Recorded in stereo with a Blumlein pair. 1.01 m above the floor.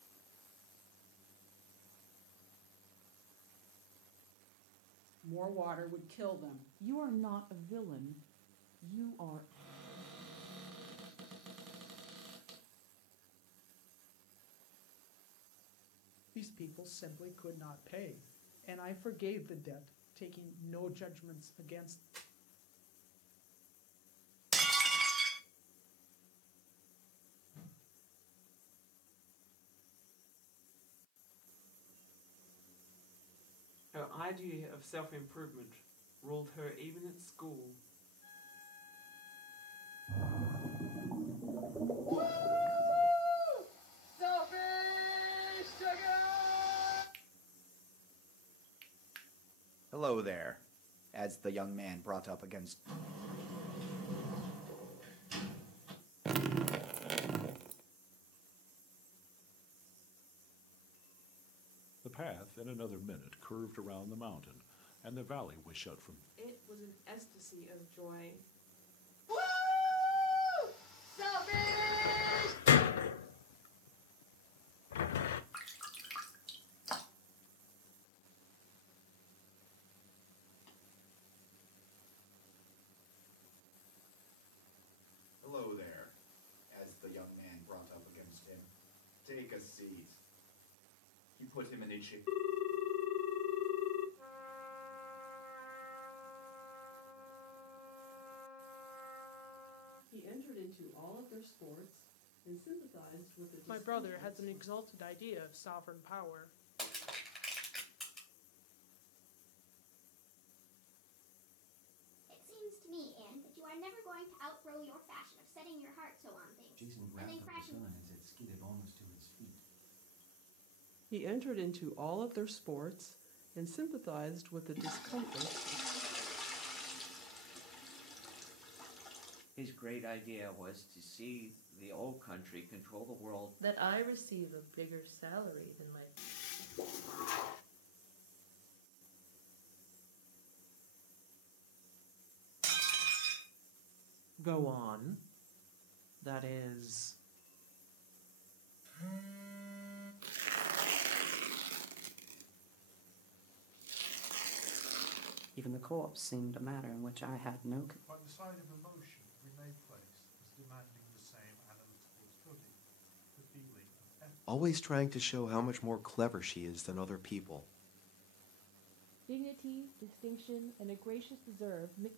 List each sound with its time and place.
5.2 s a woman speaking: 50° right, 1.6 m
6.8 s a woman speaking: 45° right, 0.7 m
9.5 s a cupboard door: 20° right, 3 m
16.4 s a woman speaking: 45° left, 1.0 m
22.1 s crumpling: 10° right, 3.5 m
24.5 s dishes clattering: 15° right, 0.8 m
27.5 s a whoosh: 30° left, 1.9 m
33.9 s a woman speaking: 5° left, 3 m
38.2 s a flute: 60° left, 2 m
40.1 s a splash: 5° right, 1.4 m
42.1 s a shout: 45° left, 6 m
47.1 s cutlery clinking: 25° right, 0.8 m
49.9 s a man speaking: 10° right, 0.8 m
52.9 s a sliding door: 20° right, 3 m
56.2 s dripping: 20° right, 0.7 m
62.0 s a man speaking: 15° left, 0.8 m
66.4 s a woman speaking: 20° left, 2.5 m
69.3 s a shout: 25° left, 4 m
71.5 s a cupboard door: 60° left, 0.5 m
75.5 s dripping: 5° left, 2.0 m
80.7 s tapping: 40° left, 4 m
85.4 s a man speaking: 60° left, 3 m
92.3 s a ringtone: 40° left, 0.6 m
94.2 s a trumpet: 5° right, 4 m
100.1 s a woman speaking: 40° left, 2.5 m
103.7 s a woman speaking: 55° left, 0.7 m
106.8 s crushing: straight ahead, 5 m
112.3 s a woman speaking: 10° right, 3 m
116.8 s a man speaking: 45° right, 2.5 m
121.1 s a woman speaking: 25° right, 0.9 m
124.8 s a toilet flushing: 10° left, 1.3 m
129.6 s a man speaking: straight ahead, 1.5 m
133.6 s a woman speaking: 70° right, 0.8 m
136.2 s a toilet flushing: 45° left, 0.5 m
142.6 s dishes clattering: 50° right, 1.4 m
144.4 s a woman speaking: 50° right, 0.9 m
148.8 s a phone buzzing: 25° right, 2.5 m
150.2 s tearing paper: 65° right, 0.6 m
155.6 s a man speaking: 10° right, 1.4 m
158.1 s a man speaking: straight ahead, 5 m
164.5 s a man speaking: 20° left, 0.6 m
169.3 s a woman speaking: 40° right, 0.6 m